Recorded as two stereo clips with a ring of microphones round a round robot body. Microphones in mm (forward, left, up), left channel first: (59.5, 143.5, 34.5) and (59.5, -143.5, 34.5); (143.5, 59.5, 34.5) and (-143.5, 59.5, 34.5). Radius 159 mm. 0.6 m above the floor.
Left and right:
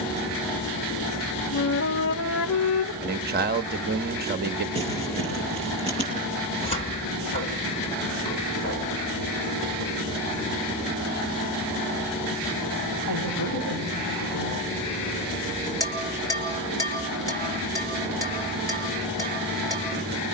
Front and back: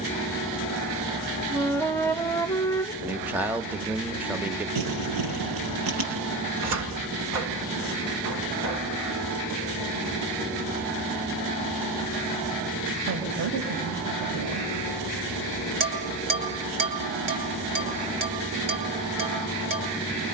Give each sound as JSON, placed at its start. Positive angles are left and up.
{"t": 1.5, "sound": "a flute", "azimuth_deg": 80, "distance_m": 0.8}
{"t": 3.0, "sound": "a man speaking", "azimuth_deg": -100, "distance_m": 0.7}
{"t": 4.8, "sound": "crumpling", "azimuth_deg": -165, "distance_m": 9.5}
{"t": 6.5, "sound": "a cupboard door", "azimuth_deg": 160, "distance_m": 2.0}
{"t": 13.1, "sound": "a woman speaking", "azimuth_deg": 140, "distance_m": 4.0}
{"t": 15.8, "sound": "dishes clattering", "azimuth_deg": 170, "distance_m": 7.0}